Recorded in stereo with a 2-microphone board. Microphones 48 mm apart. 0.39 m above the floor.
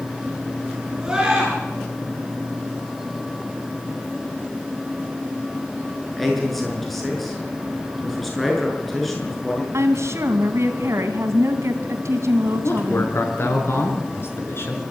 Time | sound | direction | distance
1.0 | a scream | 20° right (ahead or behind) | 6 m
6.2 | a man speaking | centre (ahead or behind) | 7 m
9.7 | a woman speaking | 70° right (ahead or behind) | 3 m
12.6 | a man speaking | 55° left (ahead or behind) | 6 m